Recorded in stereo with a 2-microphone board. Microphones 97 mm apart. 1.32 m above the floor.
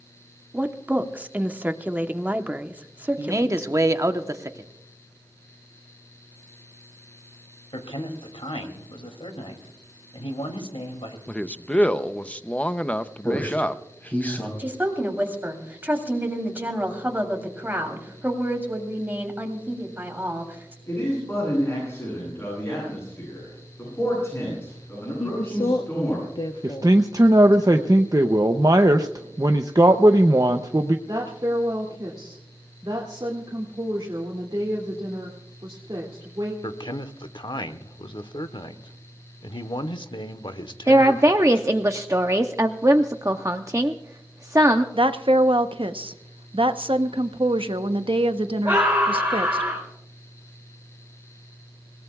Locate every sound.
0.5 s a woman speaking: 20° right (ahead or behind), 1.0 m
3.2 s a man speaking: 35° right (ahead or behind), 1.0 m
7.7 s a man speaking: 80° left, 2.5 m
11.3 s a man speaking: 15° left (ahead or behind), 0.6 m
13.2 s a man speaking: 20° left (ahead or behind), 4 m
14.6 s a woman speaking: 25° right (ahead or behind), 3 m
20.9 s a man speaking: 30° left (ahead or behind), 9.5 m
25.2 s a woman speaking: 65° left (ahead or behind), 1.0 m
26.6 s a man speaking: 45° right (ahead or behind), 0.6 m
31.1 s a woman speaking: 50° right (ahead or behind), 2.5 m
36.6 s a man speaking: 60° left (ahead or behind), 1.0 m
40.9 s a woman speaking: 35° right (ahead or behind), 0.7 m
45.0 s a woman speaking: 75° right (ahead or behind), 0.9 m
48.6 s a scream: 25° right (ahead or behind), 3.5 m